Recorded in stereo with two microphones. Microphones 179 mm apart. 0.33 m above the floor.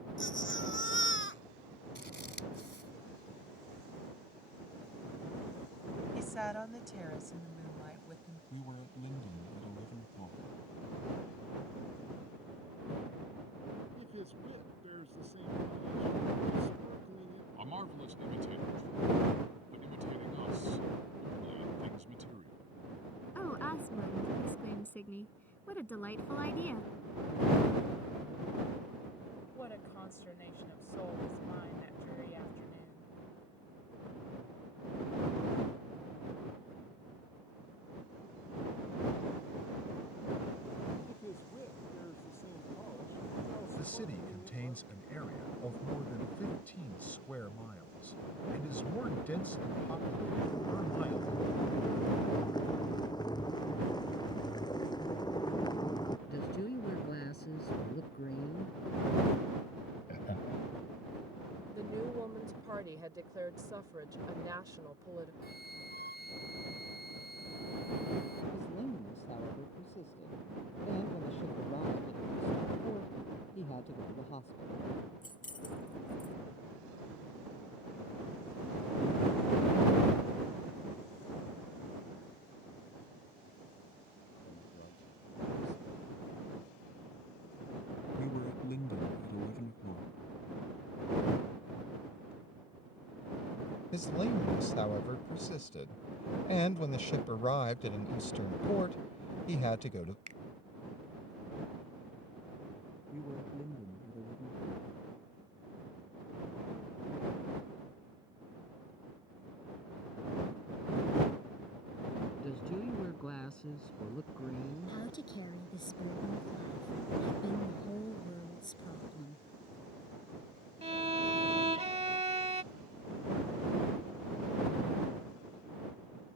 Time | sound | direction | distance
0.2 | a baby crying | 85° left | ?
1.9 | scissors | 70° left (ahead or behind) | ?
6.2 | a woman speaking | centre (ahead or behind) | ?
8.5 | a man speaking | 35° left (ahead or behind) | ?
14.0 | a man speaking | 35° right (ahead or behind) | ?
17.6 | a man speaking | 40° right (ahead or behind) | ?
23.4 | a woman speaking | 10° left (ahead or behind) | ?
29.5 | a woman speaking | 15° left (ahead or behind) | ?
41.0 | a man speaking | 15° left (ahead or behind) | ?
43.8 | a man speaking | 10° left (ahead or behind) | ?
50.4 | boiling | 20° left (ahead or behind) | ?
56.3 | a woman speaking | 60° left (ahead or behind) | ?
60.1 | laughter | 55° left (ahead or behind) | ?
61.7 | a woman speaking | 20° right (ahead or behind) | ?
65.4 | a flute | 55° left (ahead or behind) | ?
68.5 | a man speaking | 35° left (ahead or behind) | ?
75.2 | keys jangling | 45° left (ahead or behind) | ?
84.5 | a man speaking | 70° left (ahead or behind) | ?
88.2 | a man speaking | 55° left (ahead or behind) | ?
93.9 | a man speaking | 35° left (ahead or behind) | ?
100.3 | a finger snap | 40° right (ahead or behind) | ?
103.1 | a man speaking | 10° right (ahead or behind) | ?
112.4 | a woman speaking | 5° left (ahead or behind) | ?
114.9 | a woman speaking | 25° left (ahead or behind) | ?
120.8 | a violin | 35° right (ahead or behind) | ?